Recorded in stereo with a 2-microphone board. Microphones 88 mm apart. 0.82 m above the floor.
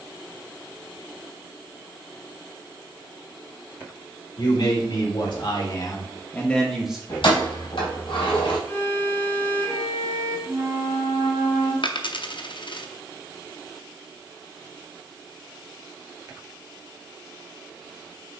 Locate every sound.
4.4 s a man speaking: 60° left (ahead or behind), 3 m; by 7.0 s 5° right (ahead or behind), 1.6 m
7.1 s keys jangling: 80° left, 3.5 m
8.7 s a violin: 30° left (ahead or behind), 2.5 m
10.5 s a flute: 55° right (ahead or behind), 1.7 m
11.8 s a dropped coin: 65° left (ahead or behind), 0.6 m